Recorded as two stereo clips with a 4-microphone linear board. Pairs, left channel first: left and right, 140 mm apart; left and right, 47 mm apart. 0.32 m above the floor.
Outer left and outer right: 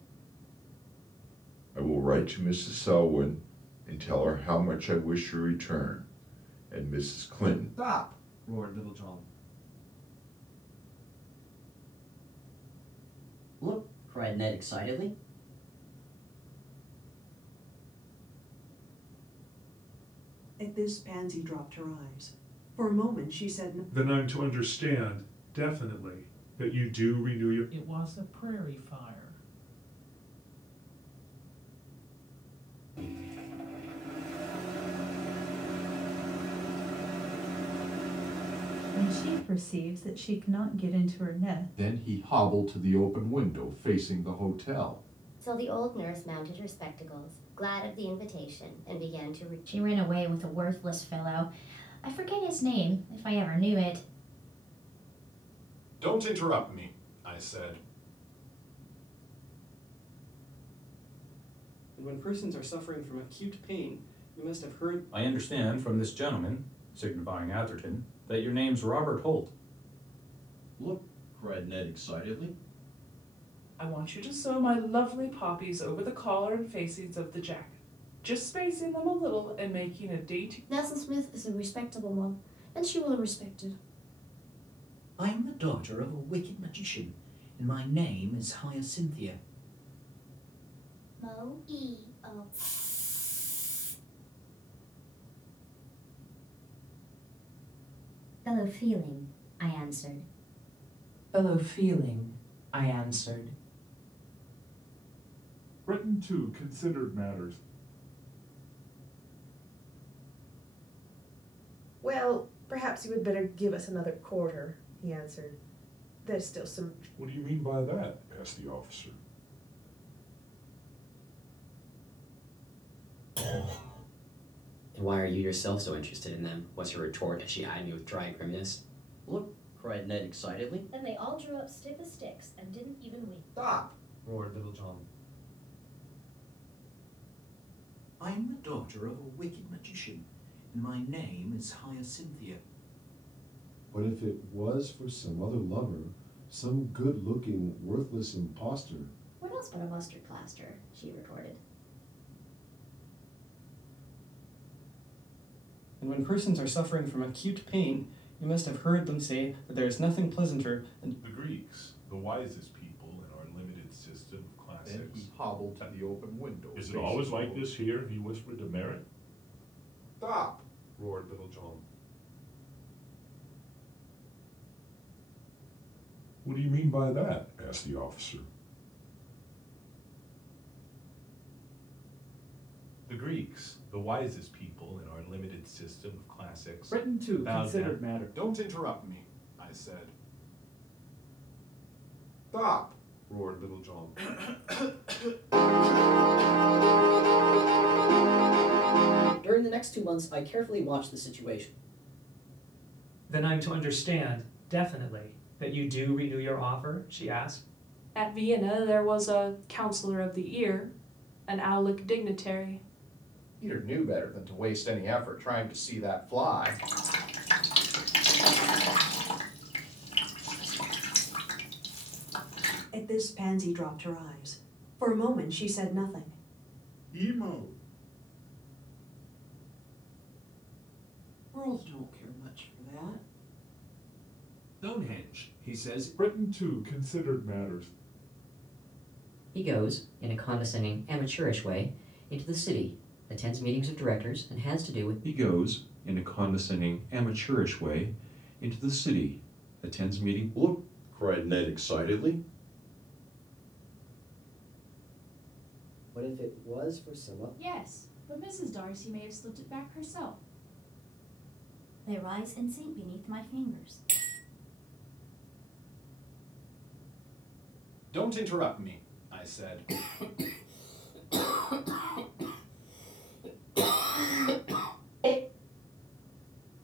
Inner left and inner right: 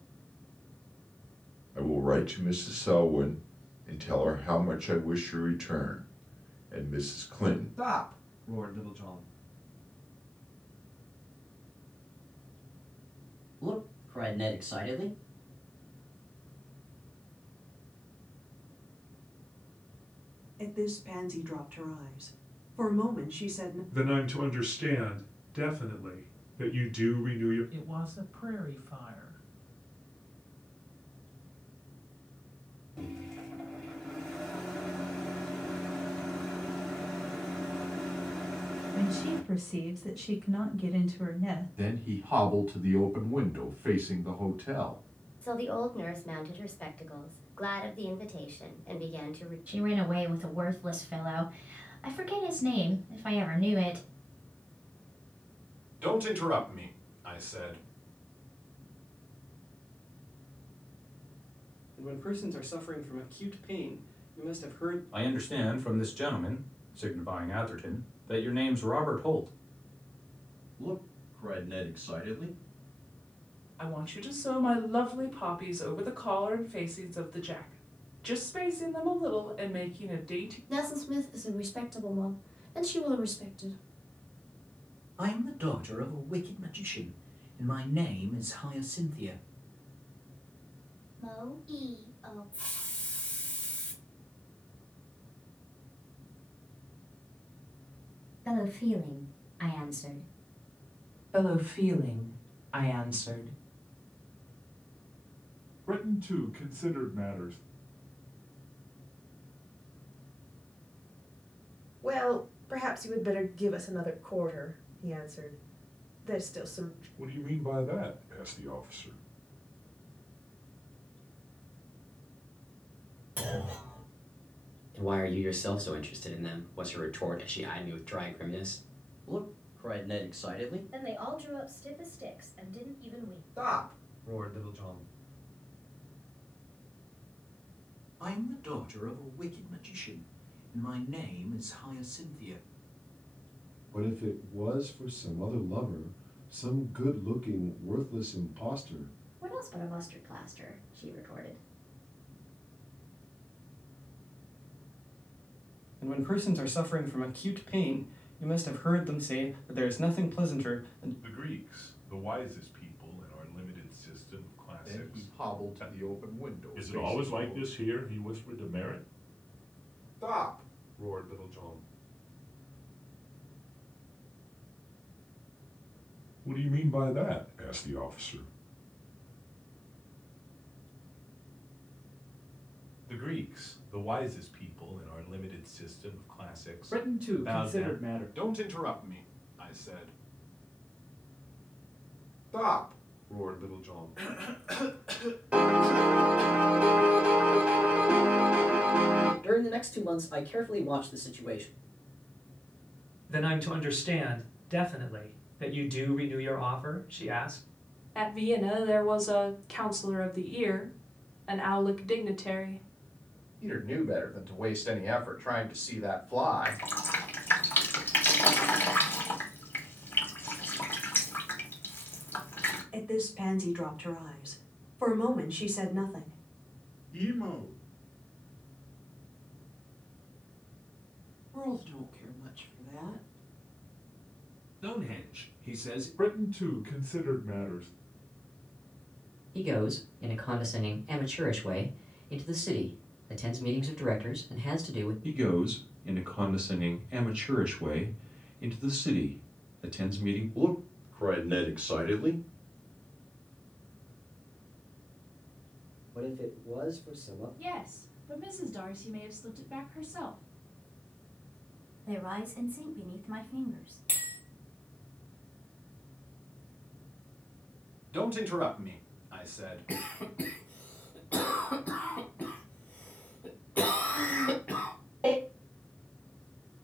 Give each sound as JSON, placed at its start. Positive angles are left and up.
{"t": 1.8, "sound": "a man speaking", "side_deg": -10, "distance_m": 1.1}
{"t": 7.8, "sound": "a man speaking", "side_deg": 5, "distance_m": 2.0}
{"t": 13.6, "sound": "a man speaking", "side_deg": -20, "distance_m": 2.0}
{"t": 20.6, "sound": "a woman speaking", "side_deg": -25, "distance_m": 1.0}
{"t": 23.9, "sound": "a man speaking", "side_deg": -15, "distance_m": 1.6}
{"t": 27.7, "sound": "a woman speaking", "side_deg": -50, "distance_m": 1.3}
{"t": 33.0, "sound": "a microwave", "side_deg": 0, "distance_m": 0.9}
{"t": 38.9, "sound": "a woman speaking", "side_deg": 0, "distance_m": 1.1}
{"t": 41.8, "sound": "a man speaking", "side_deg": -40, "distance_m": 1.4}
{"t": 45.4, "sound": "a woman speaking", "side_deg": 25, "distance_m": 1.0}
{"t": 49.7, "sound": "a woman speaking", "side_deg": -30, "distance_m": 1.5}
{"t": 56.0, "sound": "a man speaking", "side_deg": -35, "distance_m": 2.0}
{"t": 62.0, "sound": "a man speaking", "side_deg": 25, "distance_m": 1.0}
{"t": 65.1, "sound": "a man speaking", "side_deg": 0, "distance_m": 1.5}
{"t": 70.8, "sound": "a man speaking", "side_deg": -35, "distance_m": 2.0}
{"t": 73.8, "sound": "a woman speaking", "side_deg": -10, "distance_m": 1.8}
{"t": 80.7, "sound": "a woman speaking", "side_deg": -5, "distance_m": 1.1}
{"t": 85.2, "sound": "a man speaking", "side_deg": -40, "distance_m": 1.1}
{"t": 91.2, "sound": "a woman speaking", "side_deg": 5, "distance_m": 1.1}
{"t": 92.5, "sound": "a hiss", "side_deg": 25, "distance_m": 0.9}
{"t": 98.5, "sound": "a woman speaking", "side_deg": 10, "distance_m": 1.8}
{"t": 101.3, "sound": "a woman speaking", "side_deg": -30, "distance_m": 1.8}
{"t": 105.9, "sound": "a man speaking", "side_deg": -20, "distance_m": 1.7}
{"t": 112.0, "sound": "a woman speaking", "side_deg": -5, "distance_m": 1.0}
{"t": 117.2, "sound": "a man speaking", "side_deg": -30, "distance_m": 1.5}
{"t": 123.4, "sound": "a clunk", "side_deg": -35, "distance_m": 1.7}
{"t": 124.9, "sound": "a man speaking", "side_deg": 20, "distance_m": 1.0}
{"t": 129.3, "sound": "a man speaking", "side_deg": -5, "distance_m": 1.0}
{"t": 130.9, "sound": "a woman speaking", "side_deg": -40, "distance_m": 1.5}
{"t": 133.6, "sound": "a man speaking", "side_deg": -30, "distance_m": 1.7}
{"t": 138.2, "sound": "a man speaking", "side_deg": -20, "distance_m": 1.3}
{"t": 143.9, "sound": "a man speaking", "side_deg": -30, "distance_m": 2.0}
{"t": 149.4, "sound": "a woman speaking", "side_deg": -30, "distance_m": 1.2}
{"t": 156.0, "sound": "a man speaking", "side_deg": 35, "distance_m": 1.1}
{"t": 161.2, "sound": "a man speaking", "side_deg": 30, "distance_m": 1.2}
{"t": 164.8, "sound": "a man speaking", "side_deg": -15, "distance_m": 0.8}
{"t": 166.8, "sound": "a man speaking", "side_deg": -10, "distance_m": 1.4}
{"t": 170.2, "sound": "a man speaking", "side_deg": 0, "distance_m": 1.6}
{"t": 176.4, "sound": "a man speaking", "side_deg": 25, "distance_m": 1.2}
{"t": 183.1, "sound": "a man speaking", "side_deg": -5, "distance_m": 1.1}
{"t": 186.9, "sound": "a man speaking", "side_deg": -20, "distance_m": 1.1}
{"t": 188.3, "sound": "a man speaking", "side_deg": -25, "distance_m": 0.9}
{"t": 192.5, "sound": "a man speaking", "side_deg": 20, "distance_m": 0.9}
{"t": 194.2, "sound": "a cough", "side_deg": 5, "distance_m": 1.1}
{"t": 195.5, "sound": "a piano", "side_deg": -25, "distance_m": 1.0}
{"t": 199.4, "sound": "a man speaking", "side_deg": 25, "distance_m": 1.0}
{"t": 203.3, "sound": "a man speaking", "side_deg": 20, "distance_m": 1.4}
{"t": 208.2, "sound": "a woman speaking", "side_deg": 0, "distance_m": 1.0}
{"t": 213.6, "sound": "a man speaking", "side_deg": 20, "distance_m": 1.2}
{"t": 216.7, "sound": "dripping", "side_deg": 45, "distance_m": 0.6}
{"t": 222.9, "sound": "a woman speaking", "side_deg": -30, "distance_m": 1.6}
{"t": 227.1, "sound": "a man speaking", "side_deg": 20, "distance_m": 0.8}
{"t": 231.5, "sound": "a woman speaking", "side_deg": -5, "distance_m": 1.3}
{"t": 234.8, "sound": "a man speaking", "side_deg": -25, "distance_m": 1.7}
{"t": 236.2, "sound": "a man speaking", "side_deg": 30, "distance_m": 1.6}
{"t": 239.5, "sound": "a man speaking", "side_deg": -15, "distance_m": 1.4}
{"t": 245.2, "sound": "a man speaking", "side_deg": -20, "distance_m": 1.2}
{"t": 250.6, "sound": "a man speaking", "side_deg": -25, "distance_m": 1.2}
{"t": 256.1, "sound": "a man speaking", "side_deg": -25, "distance_m": 1.2}
{"t": 257.6, "sound": "a woman speaking", "side_deg": -25, "distance_m": 1.2}
{"t": 262.1, "sound": "a woman speaking", "side_deg": -40, "distance_m": 2.0}
{"t": 264.1, "sound": "a bell", "side_deg": -65, "distance_m": 0.6}
{"t": 268.1, "sound": "a man speaking", "side_deg": -40, "distance_m": 1.7}
{"t": 269.9, "sound": "a cough", "side_deg": 35, "distance_m": 1.2}
{"t": 275.2, "sound": "a door slam", "side_deg": -30, "distance_m": 1.2}